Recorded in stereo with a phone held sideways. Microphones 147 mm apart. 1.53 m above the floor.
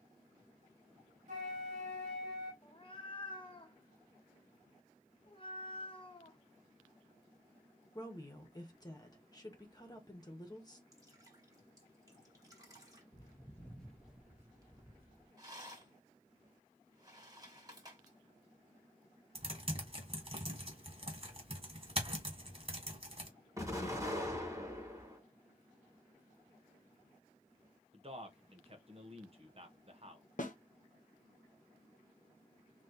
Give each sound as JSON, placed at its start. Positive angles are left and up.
{"t": 1.3, "sound": "a flute", "side_deg": -55, "distance_m": 1.6}
{"t": 2.6, "sound": "a cat meowing", "side_deg": 35, "distance_m": 1.0}
{"t": 8.0, "sound": "a woman speaking", "side_deg": 25, "distance_m": 1.4}
{"t": 10.9, "sound": "dripping", "side_deg": -25, "distance_m": 2.0}
{"t": 13.1, "sound": "footsteps", "side_deg": 30, "distance_m": 1.7}
{"t": 15.4, "sound": "a rattle", "side_deg": -30, "distance_m": 2.5}
{"t": 19.4, "sound": "typing on a keyboard", "side_deg": -40, "distance_m": 1.4}
{"t": 23.6, "sound": "an explosion", "side_deg": -25, "distance_m": 2.0}
{"t": 27.9, "sound": "a man speaking", "side_deg": -45, "distance_m": 1.2}
{"t": 30.4, "sound": "a snare drum", "side_deg": 60, "distance_m": 0.9}